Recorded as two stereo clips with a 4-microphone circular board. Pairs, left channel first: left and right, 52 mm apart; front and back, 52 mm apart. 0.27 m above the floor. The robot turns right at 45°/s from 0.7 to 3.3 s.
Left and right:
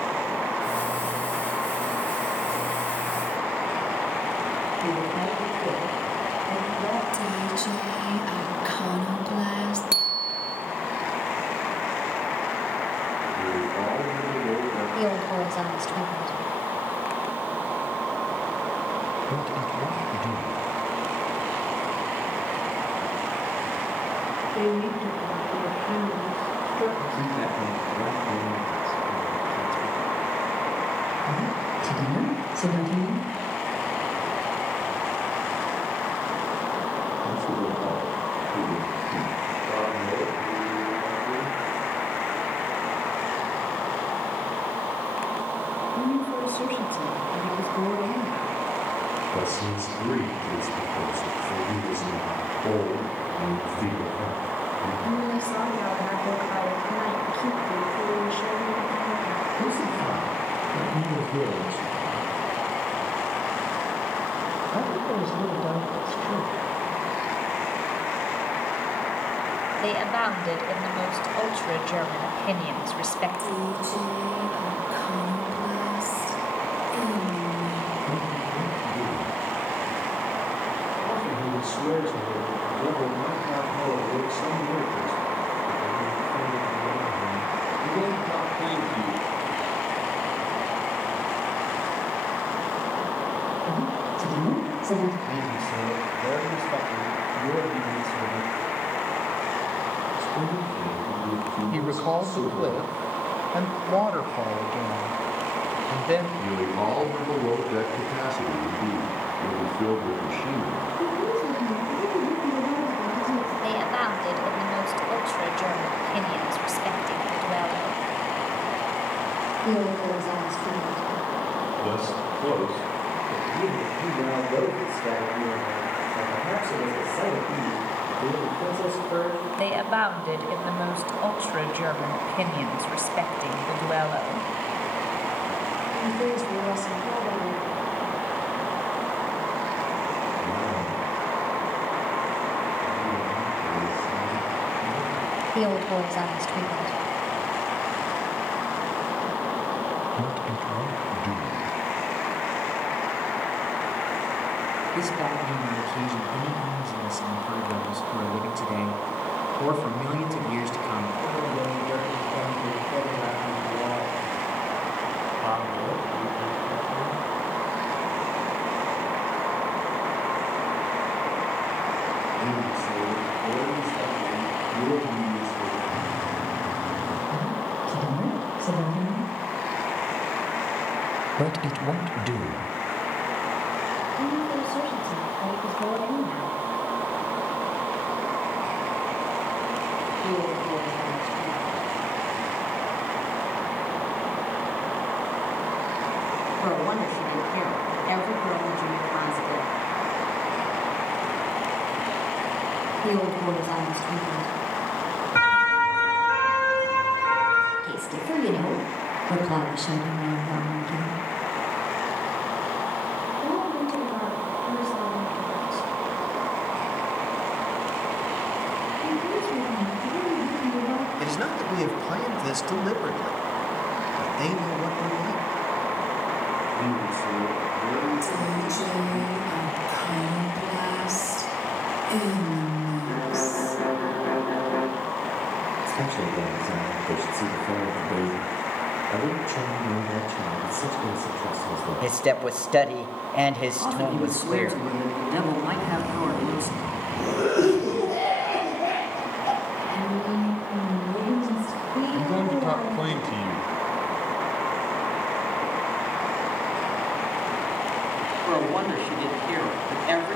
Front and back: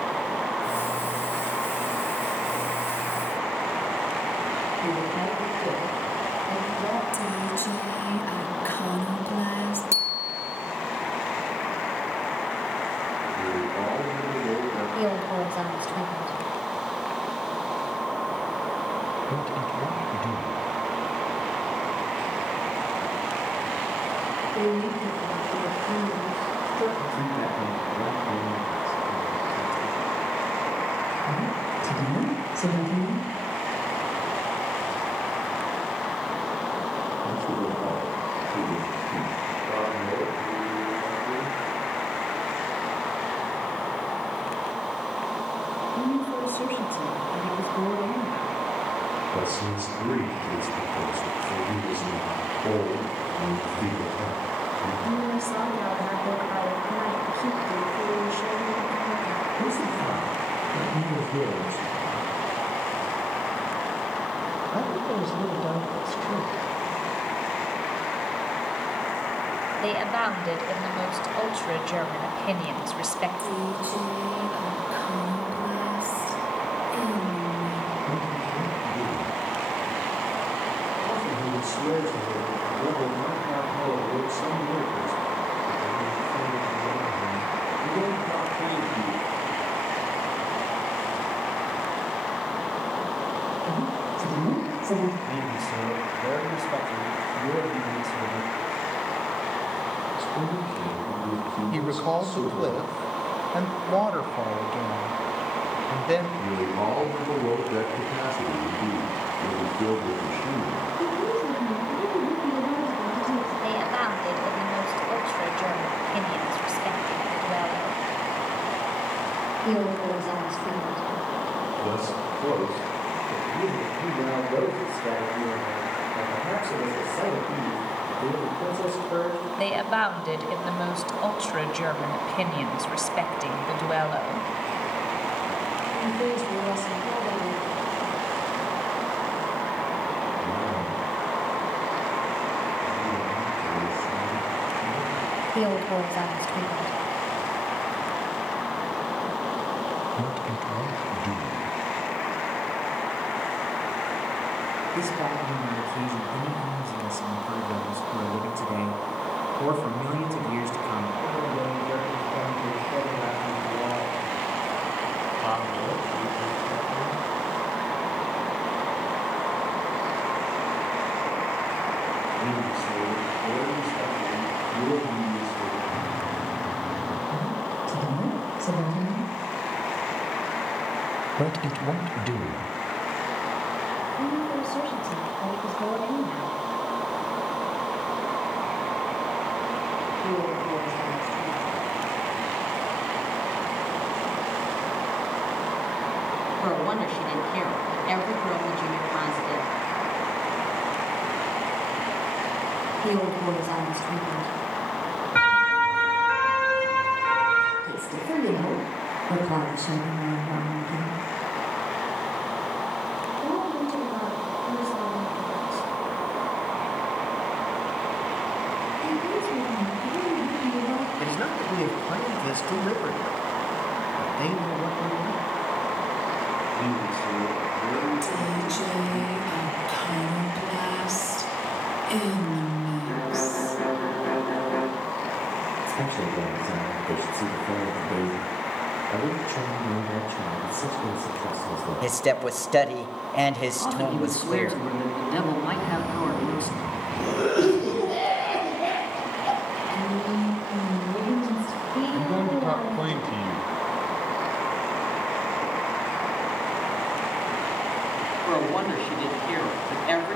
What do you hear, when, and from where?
4.8 s a woman speaking: 145° left, 5 m
7.1 s a woman speaking: 25° left, 2 m
9.9 s a bicycle bell: 165° right, 3 m
13.3 s a man speaking: 115° left, 4.5 m
14.9 s a woman speaking: 155° left, 1.7 m
19.3 s a man speaking: 35° right, 1.1 m
24.6 s a woman speaking: 150° left, 5.5 m
27.0 s a man speaking: 15° left, 4.5 m
31.3 s a woman speaking: 15° right, 3.5 m
37.2 s a man speaking: 105° left, 6.5 m
39.7 s a man speaking: 150° left, 6 m
46.0 s a woman speaking: 40° left, 2.5 m
49.3 s a man speaking: 135° left, 5.5 m
55.0 s a woman speaking: 150° left, 3 m
59.6 s a man speaking: 145° right, 7.5 m
64.7 s a woman speaking: 75° left, 1.4 m
69.8 s a woman speaking: 125° left, 1.2 m
73.4 s a woman speaking: 130° right, 3.5 m
78.1 s a man speaking: 80° left, 4 m
81.0 s a man speaking: 155° left, 8 m
87.8 s a man speaking: 160° left, 4.5 m
93.7 s a woman speaking: 175° left, 6.5 m
95.2 s a man speaking: 105° left, 1.3 m
100.2 s a man speaking: 90° left, 7.5 m
101.7 s a woman speaking: 110° right, 1.0 m
106.4 s a man speaking: 175° right, 3 m
111.0 s a woman speaking: 70° left, 2.5 m
113.6 s a woman speaking: 170° right, 1.5 m
119.7 s a woman speaking: 110° left, 5.5 m
121.8 s a man speaking: 155° left, 9 m
123.3 s a man speaking: 140° left, 7.5 m
129.6 s a woman speaking: 80° right, 1.1 m
135.9 s a woman speaking: 170° right, 5 m
140.4 s a man speaking: 140° left, 4.5 m
145.6 s a woman speaking: 25° left, 1.3 m
150.2 s a man speaking: 125° right, 1.1 m
154.9 s a man speaking: 170° right, 2 m
161.2 s a man speaking: 145° left, 7.5 m
165.4 s a man speaking: 100° right, 3 m
172.4 s a man speaking: 100° left, 5.5 m
175.9 s a microwave: 165° left, 3.5 m
177.3 s a woman speaking: 30° left, 6.5 m
181.4 s a man speaking: 30° right, 0.9 m
184.2 s a woman speaking: 50° left, 1.2 m
190.2 s a woman speaking: 165° right, 7 m
196.6 s a woman speaking: 70° left, 3 m
203.0 s a woman speaking: 135° left, 3 m
205.3 s a siren: 60° left, 6.5 m; by 207.7 s 85° left, 7.5 m
207.8 s a woman speaking: 175° right, 7.5 m
213.4 s a woman speaking: 160° left, 6 m
219.0 s a woman speaking: 140° left, 3 m
221.2 s a man speaking: 5° left, 1.2 m
226.7 s a man speaking: 60° right, 2.0 m
228.2 s a woman speaking: 85° left, 8 m
233.1 s a violin: 55° left, 4 m
235.9 s a man speaking: 50° left, 6 m
242.0 s a man speaking: 100° right, 0.9 m
243.8 s a man speaking: 55° right, 2.0 m
245.7 s a cough: 65° left, 6.5 m
252.1 s a man speaking: 170° left, 0.9 m
258.5 s a woman speaking: 55° right, 2.5 m